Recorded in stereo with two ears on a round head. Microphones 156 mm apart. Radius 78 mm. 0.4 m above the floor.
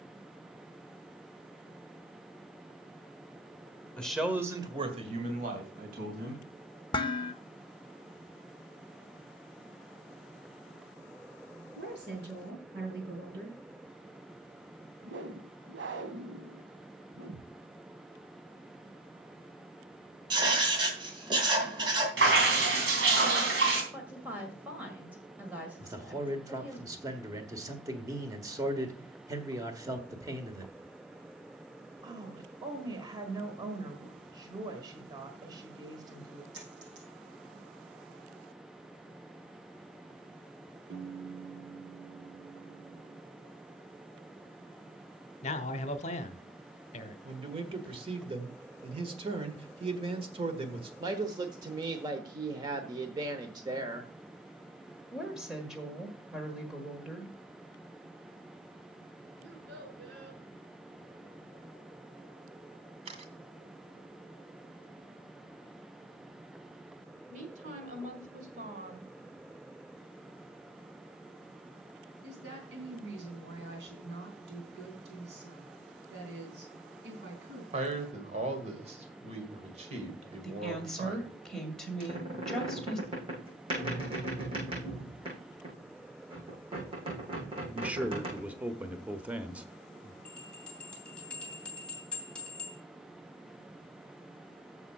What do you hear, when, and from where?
4.0 s a man speaking: 10° left (ahead or behind), 1.5 m; by 6.4 s 65° right (ahead or behind), 3.5 m
6.9 s dishes clattering: 30° left (ahead or behind), 0.6 m
11.8 s a woman speaking: 75° right (ahead or behind), 5 m
15.0 s a whoosh: 80° right, 1.1 m
20.3 s writing: 30° right (ahead or behind), 2.5 m
22.2 s dripping: 70° right (ahead or behind), 3.5 m
23.9 s a woman speaking: 10° right (ahead or behind), 2 m
25.8 s a man speaking: 20° right (ahead or behind), 1.5 m
32.0 s a woman speaking: 25° right (ahead or behind), 1.6 m
36.5 s a dropped coin: 80° right, 5 m
40.9 s a piano: 75° right (ahead or behind), 4 m
45.4 s a man speaking: 40° left (ahead or behind), 1.1 m
47.2 s a man speaking: 35° right (ahead or behind), 1.5 m
51.0 s a woman speaking: 25° right (ahead or behind), 1.0 m
55.1 s a woman speaking: 5° right (ahead or behind), 1.6 m
59.4 s a child speaking: 70° right (ahead or behind), 3.5 m
63.0 s a camera shutter: 40° right (ahead or behind), 1.9 m
67.3 s a woman speaking: 45° right (ahead or behind), 2 m
72.2 s a woman speaking: 75° right (ahead or behind), 4 m
77.7 s a man speaking: 40° right (ahead or behind), 2 m
80.4 s a woman speaking: 5° left (ahead or behind), 2 m
82.0 s a squeak: 35° right (ahead or behind), 5.5 m
87.7 s a man speaking: 10° right (ahead or behind), 1.0 m
90.2 s a bell: 5° left (ahead or behind), 3 m